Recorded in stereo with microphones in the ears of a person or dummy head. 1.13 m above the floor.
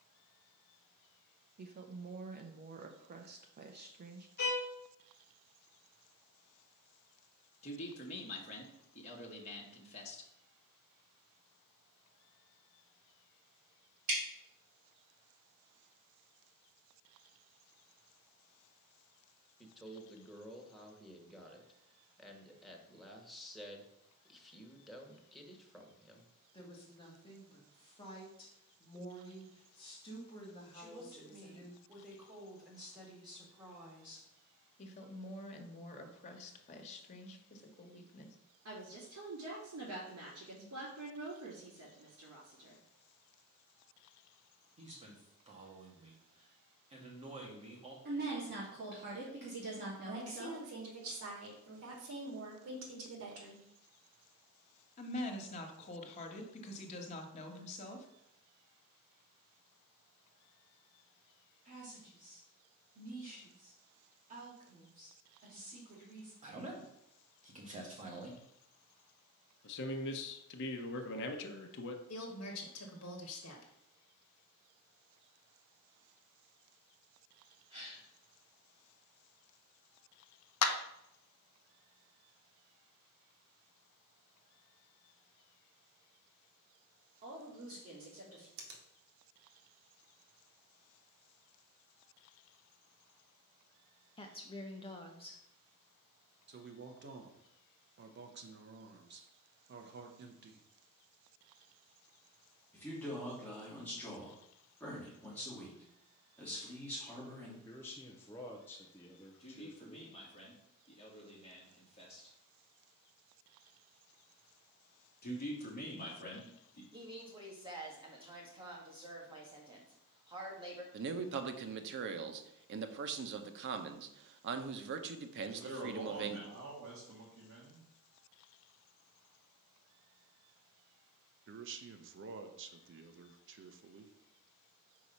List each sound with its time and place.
1.6 s a woman speaking: 45° right (ahead or behind), 0.9 m
4.4 s a violin: 55° left (ahead or behind), 2 m
7.6 s a man speaking: 35° left (ahead or behind), 1.0 m
14.1 s dripping: 70° right (ahead or behind), 2.5 m
19.6 s a man speaking: centre (ahead or behind), 1.1 m
26.5 s a woman speaking: 30° left (ahead or behind), 1.9 m
30.7 s a woman speaking: 10° right (ahead or behind), 3 m
34.8 s a woman speaking: 35° left (ahead or behind), 1.2 m
38.6 s a woman speaking: 75° right (ahead or behind), 3 m
44.8 s a man speaking: 25° right (ahead or behind), 1.7 m
48.0 s a woman speaking: 45° right (ahead or behind), 2.5 m
50.1 s a woman speaking: 75° right (ahead or behind), 2 m
55.0 s a woman speaking: 35° left (ahead or behind), 1.3 m
61.6 s a woman speaking: 35° right (ahead or behind), 3 m
66.4 s a man speaking: 30° right (ahead or behind), 1.5 m
69.6 s a man speaking: 60° left (ahead or behind), 0.7 m
72.1 s a woman speaking: 80° left, 1.3 m
77.7 s a gasp: 30° right (ahead or behind), 2 m
80.6 s a clap: 75° left (ahead or behind), 0.7 m
87.2 s a woman speaking: 40° right (ahead or behind), 3 m
88.6 s a finger snap: 70° right (ahead or behind), 1.5 m
94.2 s a woman speaking: 30° left (ahead or behind), 0.9 m
96.5 s a man speaking: 45° right (ahead or behind), 0.9 m
102.7 s a man speaking: 10° left (ahead or behind), 2.5 m
107.7 s a man speaking: 15° left (ahead or behind), 0.7 m
109.4 s a man speaking: 35° left (ahead or behind), 2.5 m
115.2 s a man speaking: 50° left (ahead or behind), 1.7 m
116.9 s a woman speaking: 15° right (ahead or behind), 1.6 m
120.9 s a man speaking: 60° right (ahead or behind), 0.7 m
125.4 s a man speaking: 60° right (ahead or behind), 1.5 m
131.5 s a man speaking: 55° right (ahead or behind), 0.7 m